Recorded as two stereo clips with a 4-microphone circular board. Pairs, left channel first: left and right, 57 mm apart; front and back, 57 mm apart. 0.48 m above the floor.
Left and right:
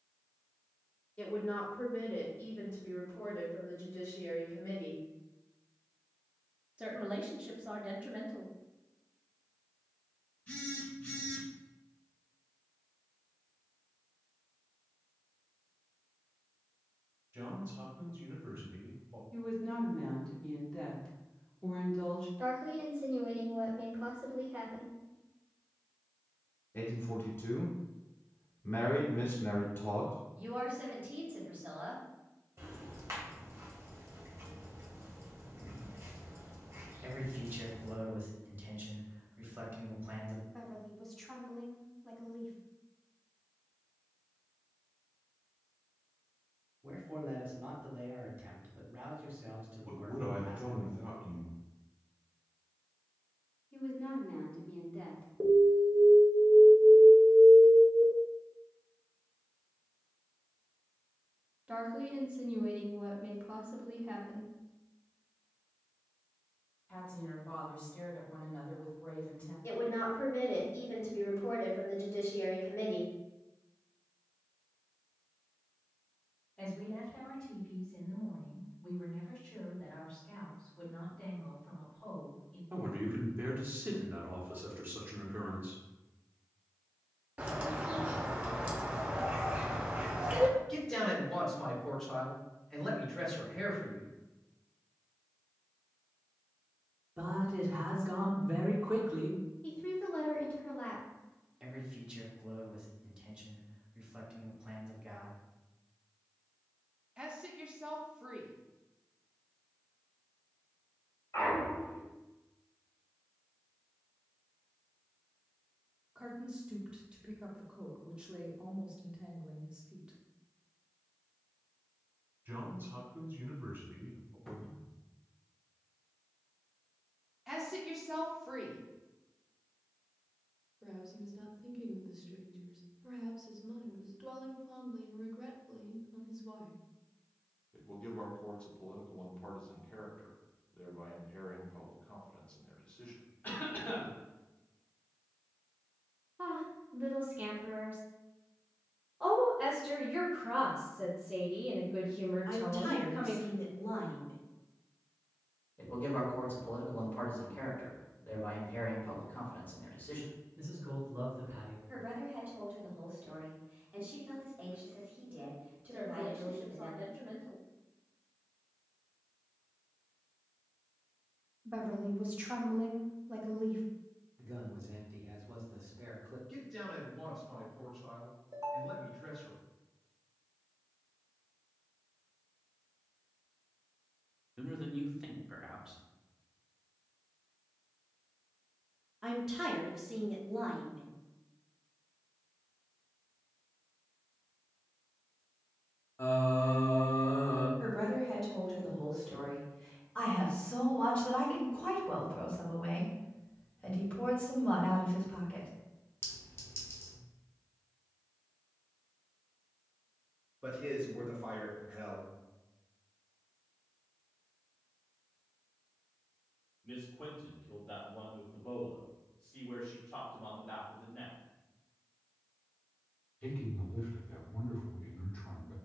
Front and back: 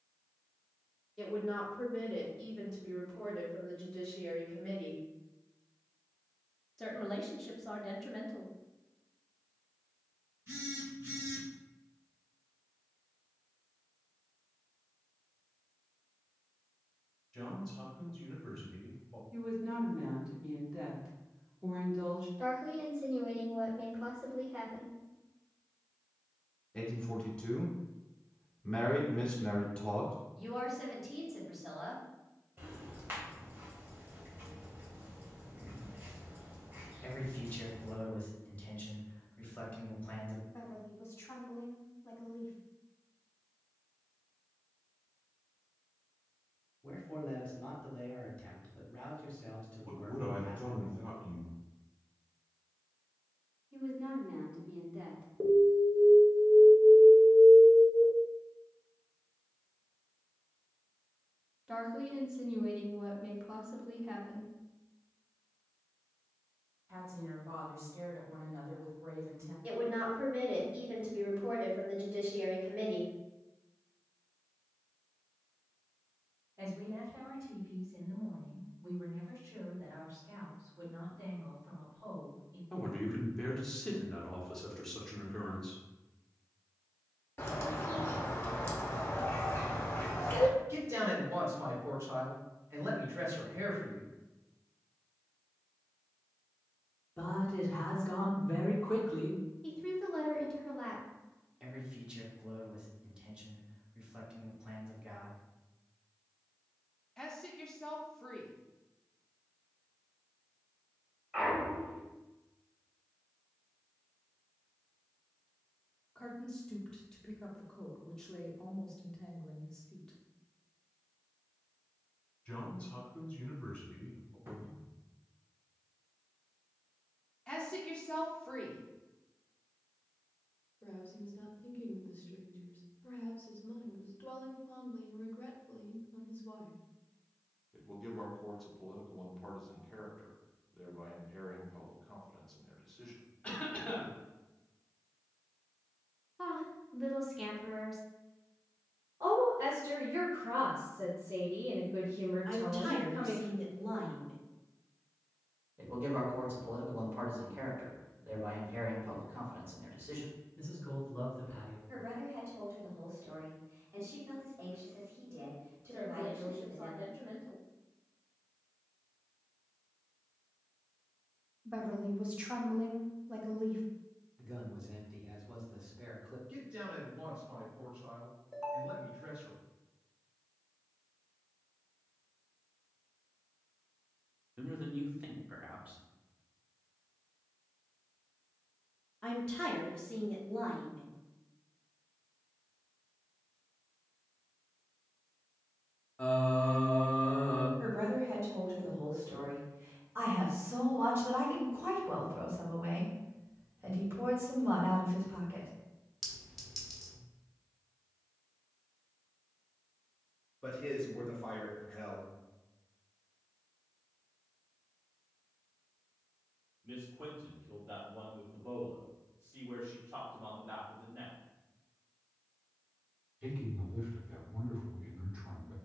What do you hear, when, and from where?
1.2 s a woman speaking: 90° left, 0.9 m
6.8 s a woman speaking: 75° right, 0.8 m
10.5 s a phone buzzing: 145° left, 2.0 m
17.3 s a man speaking: 80° right, 1.7 m
19.3 s a woman speaking: 135° left, 1.3 m
22.4 s a woman speaking: 140° right, 1.8 m
26.7 s a man speaking: 70° left, 1.8 m
30.4 s a woman speaking: 95° right, 1.1 m
32.6 s ticking: 125° right, 1.0 m
37.0 s a man speaking: 55° right, 1.3 m
40.5 s a woman speaking: 5° left, 1.0 m
46.8 s a man speaking: 60° right, 1.6 m
49.9 s a man speaking: 140° right, 1.4 m
53.7 s a woman speaking: 130° left, 1.5 m
55.4 s an alarm: 115° right, 0.8 m
61.7 s a woman speaking: 120° right, 0.9 m
66.9 s a woman speaking: 155° left, 2.0 m
69.6 s a woman speaking: 115° left, 1.8 m
76.6 s a woman speaking: 160° left, 2.0 m
82.7 s a man speaking: 75° right, 0.9 m
87.4 s a bird: 30° right, 0.7 m
90.7 s a man speaking: 170° left, 1.5 m
97.2 s a man speaking: 65° right, 0.9 m
99.6 s a woman speaking: 65° left, 0.7 m
101.6 s a man speaking: 135° right, 1.0 m
107.2 s a woman speaking: 55° right, 0.7 m
111.3 s a clunk: 100° left, 2.0 m
116.2 s a woman speaking: 55° right, 1.0 m
122.5 s a man speaking: 65° right, 1.9 m
124.5 s a cupboard door: 170° left, 0.9 m
127.5 s a woman speaking: 5° right, 0.8 m
130.8 s a woman speaking: 10° right, 0.9 m
137.7 s a man speaking: 80° left, 0.9 m
143.4 s a cough: 60° left, 1.2 m
146.4 s a woman speaking: 95° right, 0.9 m
149.2 s a woman speaking: 170° right, 1.4 m
152.4 s a woman speaking: 100° left, 1.6 m
155.8 s a man speaking: 135° left, 1.5 m
160.6 s a man speaking: 55° right, 1.6 m
161.9 s a woman speaking: 145° right, 1.7 m
165.9 s a woman speaking: 120° right, 1.9 m
171.7 s a woman speaking: 125° right, 0.8 m
174.4 s a man speaking: 100° right, 1.2 m
176.5 s a man speaking: 170° left, 1.1 m
178.5 s a ringtone: 85° right, 0.7 m
184.6 s a man speaking: 155° right, 0.8 m
189.2 s a woman speaking: 25° right, 0.7 m
196.2 s singing: 65° left, 0.5 m
197.8 s a woman speaking: 175° left, 1.7 m
200.2 s a woman speaking: 150° left, 1.5 m
206.2 s a clink: 90° left, 0.9 m
210.6 s a man speaking: 50° right, 1.1 m
216.8 s a man speaking: 150° left, 1.6 m
223.4 s a man speaking: 130° left, 1.7 m